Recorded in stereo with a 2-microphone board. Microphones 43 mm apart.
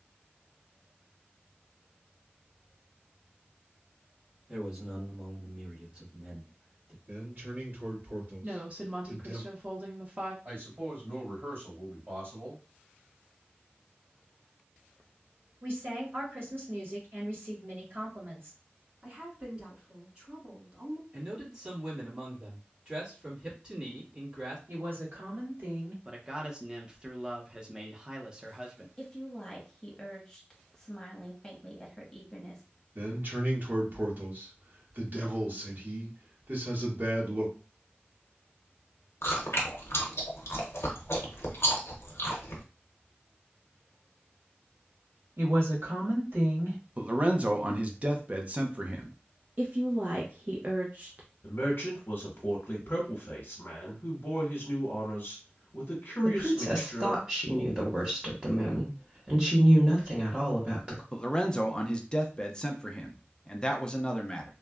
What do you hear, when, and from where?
4.5 s a man speaking: 20° right (ahead or behind), 1.4 m
7.1 s a man speaking: 55° right (ahead or behind), 1.7 m
8.4 s a woman speaking: 30° right (ahead or behind), 0.6 m
10.4 s a man speaking: 55° right (ahead or behind), 2 m
15.6 s a woman speaking: 60° right (ahead or behind), 1.2 m
19.0 s a woman speaking: 25° right (ahead or behind), 2 m
21.1 s a man speaking: 25° right (ahead or behind), 1.8 m
24.7 s a woman speaking: 55° right (ahead or behind), 1.3 m
26.1 s a man speaking: 20° right (ahead or behind), 0.7 m
29.0 s a woman speaking: 10° left (ahead or behind), 1.0 m
33.0 s a man speaking: 50° right (ahead or behind), 1.3 m
39.2 s chewing: 85° left, 0.8 m
45.4 s a woman speaking: 75° right (ahead or behind), 1.4 m
47.0 s a man speaking: 35° right (ahead or behind), 0.6 m
49.6 s a woman speaking: 45° right (ahead or behind), 0.5 m
51.4 s a man speaking: 55° left (ahead or behind), 1.0 m
56.2 s a woman speaking: 20° right (ahead or behind), 0.9 m
61.1 s a man speaking: 20° left (ahead or behind), 0.5 m